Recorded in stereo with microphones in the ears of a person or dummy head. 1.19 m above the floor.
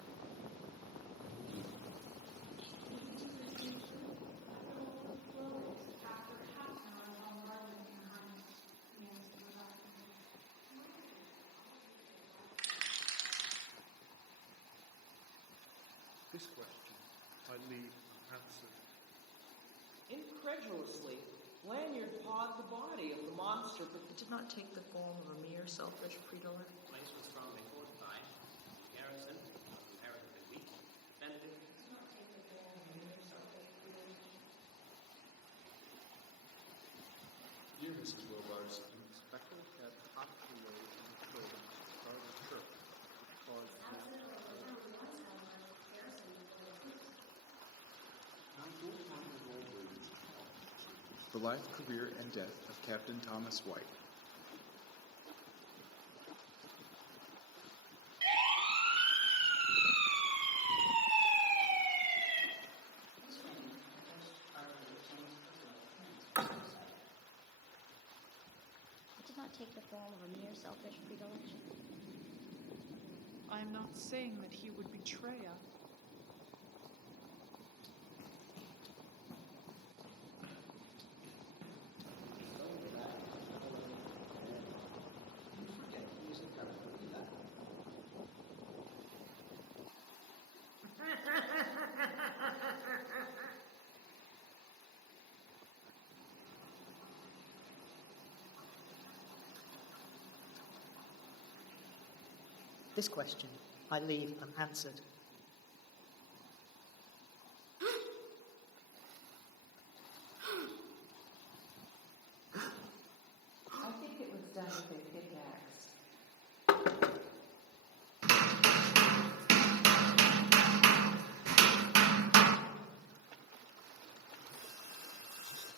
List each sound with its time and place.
1.1 s running footsteps: 65° right (ahead or behind), 5 m; by 3.9 s 25° right (ahead or behind), 6.5 m
2.9 s a woman speaking: 30° right (ahead or behind), 7.5 m
4.5 s a woman speaking: 60° right (ahead or behind), 4.5 m
10.6 s a woman speaking: 45° right (ahead or behind), 9.5 m
12.6 s a rattle: 70° right (ahead or behind), 2.5 m
16.3 s a man speaking: 50° right (ahead or behind), 0.8 m
20.1 s a woman speaking: 35° right (ahead or behind), 2 m
24.1 s a woman speaking: 80° left, 1.6 m
26.8 s a man speaking: 65° right (ahead or behind), 2.5 m
31.7 s a woman speaking: 45° right (ahead or behind), 5.5 m
37.8 s a man speaking: 40° left (ahead or behind), 4 m
39.1 s a man speaking: 65° right (ahead or behind), 1.1 m
43.6 s a woman speaking: 70° right (ahead or behind), 6.5 m
48.5 s a man speaking: 15° right (ahead or behind), 3 m
51.3 s a man speaking: 25° left (ahead or behind), 0.6 m
58.2 s a siren: 20° right (ahead or behind), 2.5 m; by 62.5 s 45° right (ahead or behind), 4.5 m
63.2 s a woman speaking: 25° left (ahead or behind), 5.5 m
66.3 s a door slam: 20° right (ahead or behind), 0.8 m
69.2 s a woman speaking: 5° left (ahead or behind), 0.6 m
73.5 s a woman speaking: 40° right (ahead or behind), 0.7 m
78.2 s running footsteps: 40° left (ahead or behind), 2.5 m; by 83.0 s 50° right (ahead or behind), 5.5 m
82.2 s a man speaking: 75° right (ahead or behind), 2.5 m
85.5 s a man speaking: 35° left (ahead or behind), 4 m
90.8 s laughter: 75° right (ahead or behind), 2 m
96.0 s boiling: 85° right, 8.5 m
103.0 s a man speaking: 25° left (ahead or behind), 0.8 m
107.8 s a gasp: 70° right (ahead or behind), 1.0 m
113.8 s a woman speaking: 10° left (ahead or behind), 2.5 m
116.7 s knocking: 80° left, 0.7 m
118.2 s hammering: 80° right, 0.9 m
124.5 s sawing: 45° right (ahead or behind), 6 m